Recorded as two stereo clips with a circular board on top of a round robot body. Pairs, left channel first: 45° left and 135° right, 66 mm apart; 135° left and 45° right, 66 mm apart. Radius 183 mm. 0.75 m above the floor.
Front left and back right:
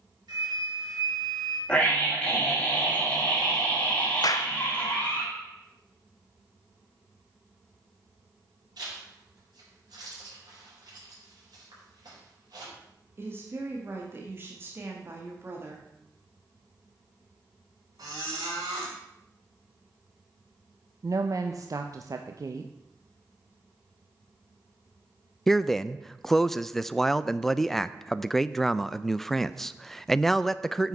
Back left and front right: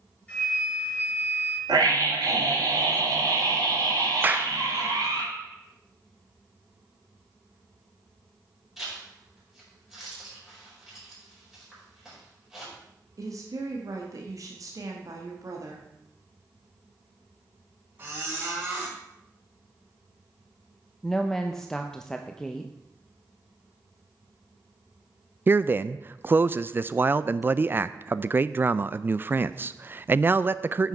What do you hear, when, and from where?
0.3 s a flute: 155° right, 4.5 m
1.7 s a scream: 25° right, 4.5 m
4.2 s a clap: 20° left, 0.6 m
8.8 s a zipper: 130° right, 5 m
13.2 s a woman speaking: 80° right, 1.3 m
18.0 s a squeak: 110° right, 4 m
21.0 s a woman speaking: 145° right, 0.7 m
25.5 s a man speaking: 40° right, 0.5 m